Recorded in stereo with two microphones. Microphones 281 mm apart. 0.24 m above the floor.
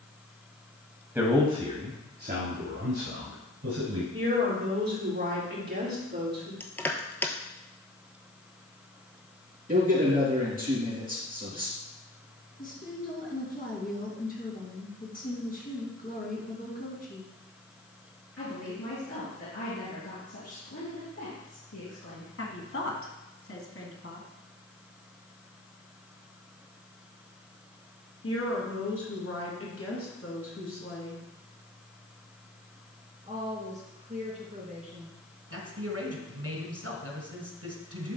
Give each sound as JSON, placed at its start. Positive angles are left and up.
{"t": 1.1, "sound": "a man speaking", "side_deg": -5, "distance_m": 1.2}
{"t": 4.1, "sound": "a woman speaking", "side_deg": -35, "distance_m": 4.5}
{"t": 6.6, "sound": "crushing", "side_deg": 5, "distance_m": 1.0}
{"t": 9.7, "sound": "a man speaking", "side_deg": -30, "distance_m": 4.0}
{"t": 12.6, "sound": "a woman speaking", "side_deg": 30, "distance_m": 2.5}
{"t": 18.4, "sound": "a woman speaking", "side_deg": 65, "distance_m": 4.0}
{"t": 22.4, "sound": "a woman speaking", "side_deg": 50, "distance_m": 1.9}
{"t": 28.2, "sound": "a woman speaking", "side_deg": 50, "distance_m": 3.0}
{"t": 33.3, "sound": "a woman speaking", "side_deg": -25, "distance_m": 3.5}
{"t": 35.5, "sound": "a man speaking", "side_deg": -55, "distance_m": 1.9}